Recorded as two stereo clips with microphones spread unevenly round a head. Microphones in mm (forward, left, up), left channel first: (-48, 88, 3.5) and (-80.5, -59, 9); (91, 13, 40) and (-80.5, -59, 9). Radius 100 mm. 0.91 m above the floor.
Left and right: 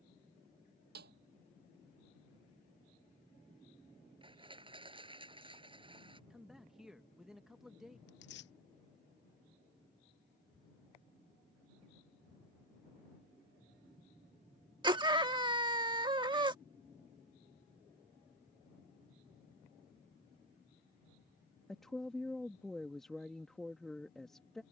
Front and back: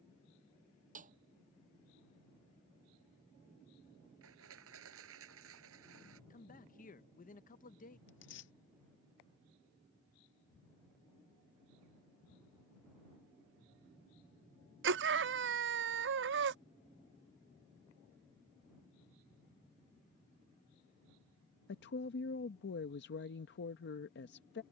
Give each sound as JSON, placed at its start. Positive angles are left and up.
{"t": 0.9, "sound": "a snare drum", "azimuth_deg": -110}
{"t": 4.2, "sound": "crushing", "azimuth_deg": -160}
{"t": 6.3, "sound": "a man speaking", "azimuth_deg": -15}
{"t": 8.1, "sound": "tearing paper", "azimuth_deg": 55}
{"t": 14.8, "sound": "a scream", "azimuth_deg": -160}
{"t": 21.7, "sound": "a woman speaking", "azimuth_deg": -10}